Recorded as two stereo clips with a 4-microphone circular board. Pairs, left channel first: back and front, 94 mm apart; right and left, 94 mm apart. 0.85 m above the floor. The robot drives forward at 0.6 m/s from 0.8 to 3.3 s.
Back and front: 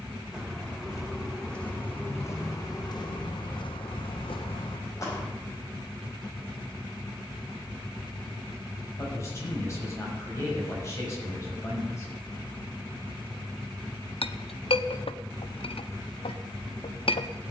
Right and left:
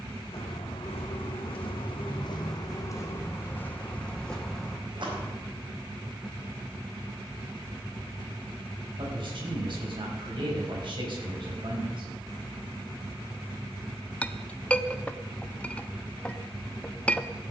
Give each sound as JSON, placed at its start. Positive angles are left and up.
{"t": 0.3, "sound": "footsteps", "azimuth_deg": -85, "distance_m": 3.0}
{"t": 4.9, "sound": "a splash", "azimuth_deg": 125, "distance_m": 5.0}
{"t": 9.0, "sound": "a man speaking", "azimuth_deg": 120, "distance_m": 6.0}
{"t": 14.2, "sound": "a clink", "azimuth_deg": -165, "distance_m": 0.6}